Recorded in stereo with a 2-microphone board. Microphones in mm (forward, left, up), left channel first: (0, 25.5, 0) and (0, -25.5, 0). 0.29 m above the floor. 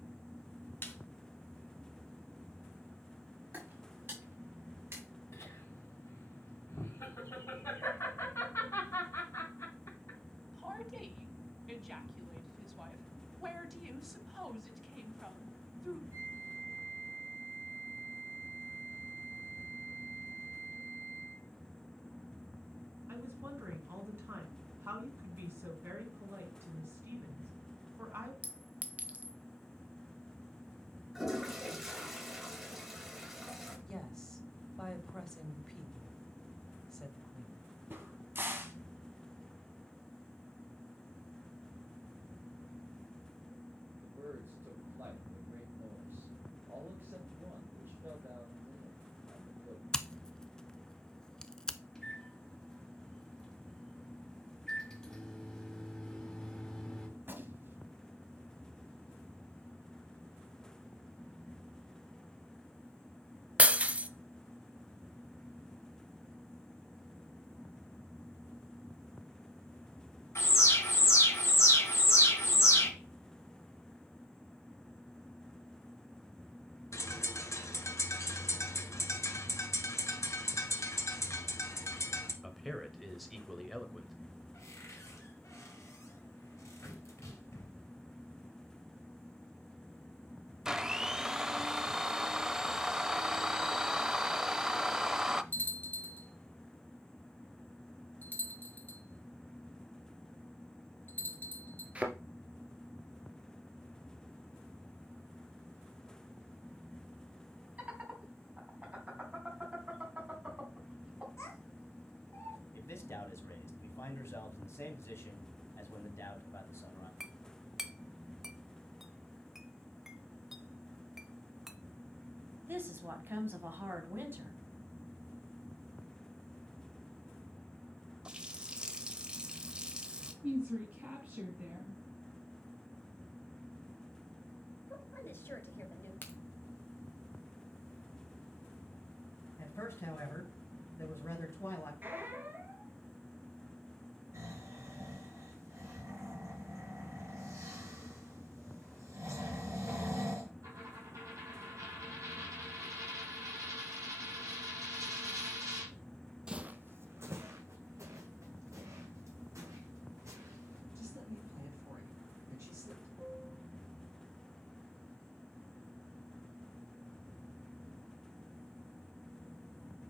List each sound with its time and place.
0.8 s a snare drum: 45° left (ahead or behind), 1.5 m
3.5 s footsteps: 40° right (ahead or behind), 4 m; by 5.1 s 50° right (ahead or behind), 3.5 m
5.3 s laughter: 60° left (ahead or behind), 3 m
10.5 s a woman speaking: centre (ahead or behind), 1.5 m
16.1 s a flute: 70° right (ahead or behind), 3 m
23.1 s a woman speaking: 45° right (ahead or behind), 3 m
28.4 s a clink: 30° right (ahead or behind), 0.9 m
31.1 s a toilet flushing: 5° right (ahead or behind), 2.5 m
33.9 s a woman speaking: 10° left (ahead or behind), 1.3 m
37.9 s a crack: 45° right (ahead or behind), 1.5 m
44.0 s a man speaking: 45° right (ahead or behind), 1.6 m
49.9 s scissors: 15° left (ahead or behind), 0.6 m
52.0 s a microwave: 10° left (ahead or behind), 1.7 m
57.2 s a gunshot: 45° right (ahead or behind), 1.0 m
63.6 s breaking glass: 25° right (ahead or behind), 0.6 m
70.3 s an alarm: 60° left (ahead or behind), 3 m
76.9 s a bird: 70° left (ahead or behind), 1.2 m
82.4 s a man speaking: centre (ahead or behind), 0.9 m
84.5 s a cupboard door: 70° left (ahead or behind), 3.5 m
90.7 s a blender: 10° right (ahead or behind), 0.6 m
95.5 s a bell: 40° left (ahead or behind), 1.8 m
102.0 s a thud: 25° right (ahead or behind), 1.5 m
107.8 s laughter: 30° right (ahead or behind), 3 m
111.4 s a child speaking: 55° left (ahead or behind), 2.5 m
112.7 s a man speaking: 55° left (ahead or behind), 1.6 m
117.2 s a clink: 10° right (ahead or behind), 0.8 m
122.7 s a woman speaking: 45° right (ahead or behind), 1.9 m
128.2 s a running tap: 20° right (ahead or behind), 0.8 m
130.4 s a woman speaking: 20° right (ahead or behind), 3.5 m
134.9 s a woman speaking: 50° left (ahead or behind), 1.5 m
136.2 s a crack: 40° left (ahead or behind), 1.8 m
139.6 s a man speaking: 60° left (ahead or behind), 2 m
142.0 s a squeak: 40° right (ahead or behind), 1.3 m
144.3 s snoring: 70° right (ahead or behind), 5 m
150.6 s a dropped coin: 80° right, 4 m
156.5 s footsteps: 15° right (ahead or behind), 0.5 m; by 160.8 s 75° right (ahead or behind), 4.5 m
160.9 s a woman speaking: 65° right (ahead or behind), 4.5 m
163.2 s a piano: 30° right (ahead or behind), 3 m